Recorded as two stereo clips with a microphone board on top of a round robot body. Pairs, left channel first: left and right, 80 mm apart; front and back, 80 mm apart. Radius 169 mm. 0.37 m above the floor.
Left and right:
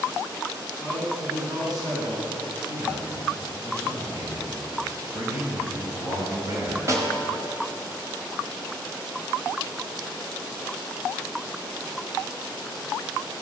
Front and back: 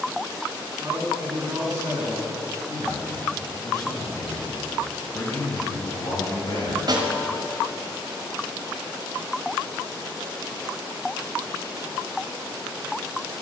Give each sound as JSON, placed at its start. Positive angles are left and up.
{"t": 0.8, "sound": "a man speaking", "azimuth_deg": -120, "distance_m": 4.5}
{"t": 2.7, "sound": "a man speaking", "azimuth_deg": -40, "distance_m": 4.0}
{"t": 6.9, "sound": "a snare drum", "azimuth_deg": -145, "distance_m": 1.6}